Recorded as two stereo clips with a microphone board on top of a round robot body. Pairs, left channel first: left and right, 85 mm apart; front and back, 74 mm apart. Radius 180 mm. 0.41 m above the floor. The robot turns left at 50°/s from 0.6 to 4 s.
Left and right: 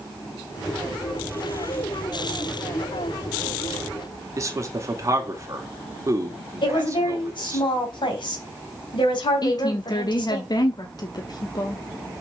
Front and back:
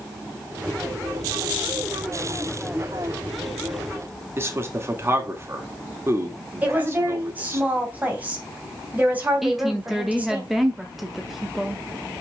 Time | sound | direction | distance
4.4 | a man speaking | 135° right | 2 m
6.6 | a woman speaking | 110° left | 3 m
9.4 | a woman speaking | 90° left | 1.2 m